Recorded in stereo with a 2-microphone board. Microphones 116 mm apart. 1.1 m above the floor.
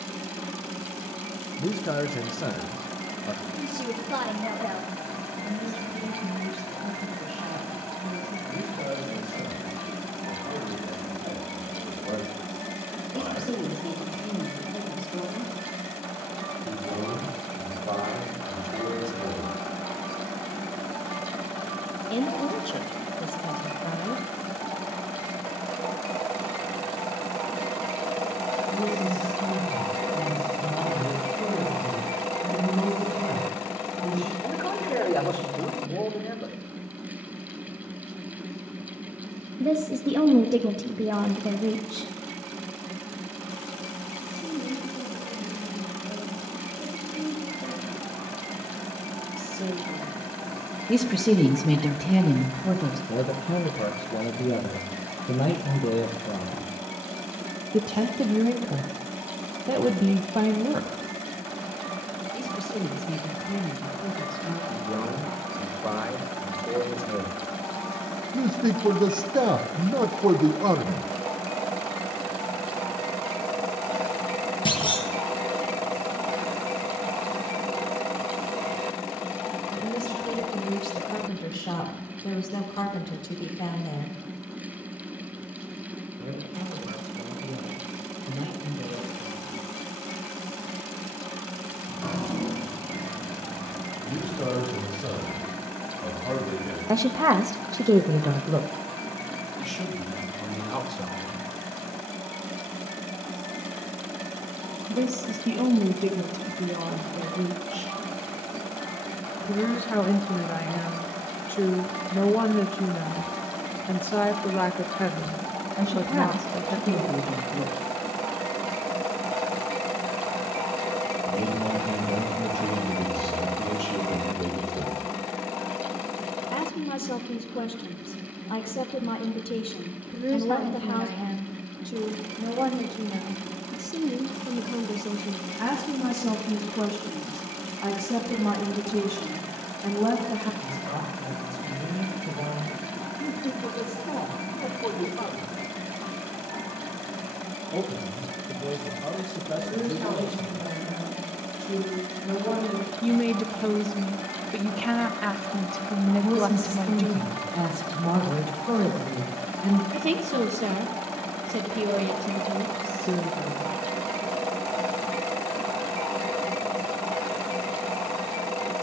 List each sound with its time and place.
1.6 s a man speaking: 30° left (ahead or behind), 0.6 m
3.5 s a woman speaking: 35° right (ahead or behind), 1.6 m
5.3 s a woman speaking: 80° right, 6.5 m
8.5 s a man speaking: 70° right (ahead or behind), 6 m
13.1 s a woman speaking: 15° right (ahead or behind), 5.5 m
16.6 s a man speaking: 80° right, 4 m
22.1 s a woman speaking: 50° left (ahead or behind), 1.0 m
28.7 s a woman speaking: 10° right (ahead or behind), 5.5 m
34.4 s a man speaking: 25° left (ahead or behind), 3 m
39.6 s a woman speaking: 30° right (ahead or behind), 0.7 m
44.2 s a woman speaking: 10° right (ahead or behind), 3 m
49.4 s a woman speaking: 55° right (ahead or behind), 1.8 m
50.9 s a woman speaking: centre (ahead or behind), 0.8 m
53.1 s a man speaking: 65° left (ahead or behind), 0.8 m
57.7 s a woman speaking: 40° right (ahead or behind), 0.7 m
62.3 s a woman speaking: 5° left (ahead or behind), 3 m
64.7 s a man speaking: 20° right (ahead or behind), 1.1 m
68.3 s a man speaking: 40° right (ahead or behind), 0.6 m
74.7 s a clunk: 45° left (ahead or behind), 0.8 m
79.7 s a woman speaking: 40° left (ahead or behind), 3.5 m
86.2 s a man speaking: 70° right (ahead or behind), 2.5 m
91.9 s dripping: 5° right (ahead or behind), 6.5 m
94.0 s a man speaking: 15° right (ahead or behind), 5.5 m
96.9 s a woman speaking: 30° right (ahead or behind), 0.7 m
99.6 s a man speaking: centre (ahead or behind), 1.7 m
104.9 s a woman speaking: 80° right, 1.2 m
109.4 s a woman speaking: 20° left (ahead or behind), 0.8 m
115.8 s a woman speaking: 30° right (ahead or behind), 1.3 m
121.2 s a man speaking: 70° right (ahead or behind), 4 m
126.5 s a woman speaking: 50° left (ahead or behind), 1.1 m
130.1 s a woman speaking: 40° right (ahead or behind), 1.4 m
133.7 s a woman speaking: 30° right (ahead or behind), 0.8 m
135.6 s a woman speaking: 25° right (ahead or behind), 1.5 m
140.6 s a man speaking: 65° right (ahead or behind), 5 m
143.2 s a man speaking: 40° left (ahead or behind), 2 m
147.7 s a man speaking: 10° right (ahead or behind), 3 m
149.5 s a woman speaking: 35° right (ahead or behind), 7.5 m
153.0 s a woman speaking: 5° left (ahead or behind), 0.6 m
156.2 s a woman speaking: 40° right (ahead or behind), 3.5 m
159.9 s a woman speaking: 75° right (ahead or behind), 1.0 m
162.8 s a woman speaking: 15° left (ahead or behind), 1.1 m